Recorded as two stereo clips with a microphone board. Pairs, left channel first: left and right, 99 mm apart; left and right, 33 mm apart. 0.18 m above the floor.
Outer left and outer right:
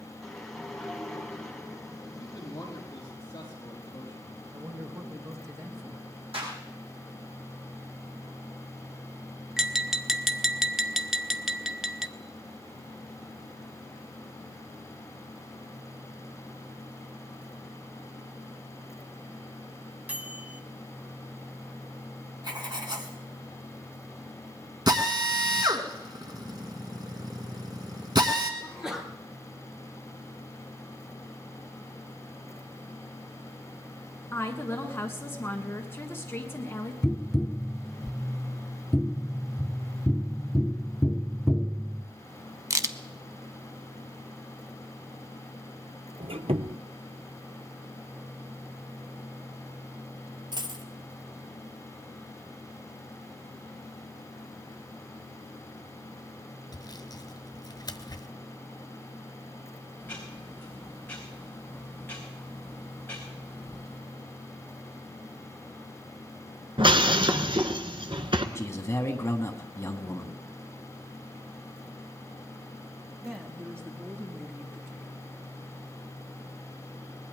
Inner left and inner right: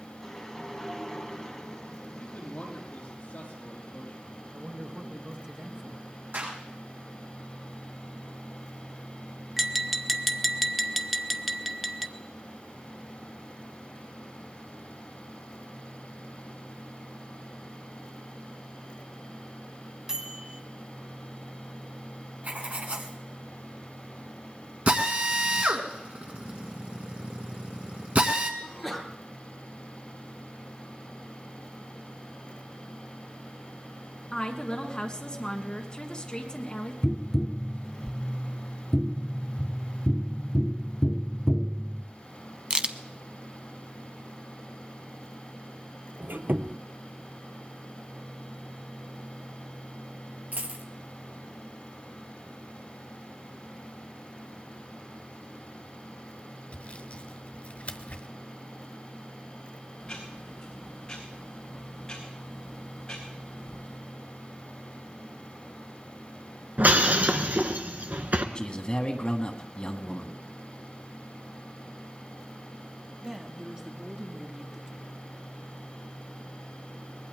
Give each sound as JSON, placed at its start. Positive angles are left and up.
{"t": 0.2, "sound": "a whoosh", "side_deg": 5, "distance_m": 1.7}
{"t": 2.2, "sound": "a man speaking", "side_deg": 45, "distance_m": 5.0}
{"t": 4.5, "sound": "a man speaking", "side_deg": -35, "distance_m": 1.5}
{"t": 6.3, "sound": "a clap", "side_deg": -80, "distance_m": 7.0}
{"t": 9.6, "sound": "tapping", "side_deg": -5, "distance_m": 0.6}
{"t": 20.1, "sound": "a microwave", "side_deg": -15, "distance_m": 1.0}
{"t": 22.4, "sound": "writing", "side_deg": -50, "distance_m": 1.9}
{"t": 24.9, "sound": "a drill", "side_deg": -45, "distance_m": 1.7}
{"t": 28.6, "sound": "a sneeze", "side_deg": -5, "distance_m": 3.0}
{"t": 34.3, "sound": "a woman speaking", "side_deg": 25, "distance_m": 2.0}
{"t": 37.0, "sound": "tapping", "side_deg": 5, "distance_m": 0.6}
{"t": 42.7, "sound": "a crack", "side_deg": -30, "distance_m": 0.7}
{"t": 46.2, "sound": "a squeak", "side_deg": -80, "distance_m": 0.8}
{"t": 50.5, "sound": "a dropped coin", "side_deg": -50, "distance_m": 1.3}
{"t": 56.7, "sound": "sawing", "side_deg": 45, "distance_m": 1.1}
{"t": 60.0, "sound": "ticking", "side_deg": 20, "distance_m": 4.5}
{"t": 66.8, "sound": "breaking glass", "side_deg": -60, "distance_m": 1.2}
{"t": 68.5, "sound": "a man speaking", "side_deg": 30, "distance_m": 1.5}
{"t": 73.2, "sound": "a woman speaking", "side_deg": -25, "distance_m": 1.4}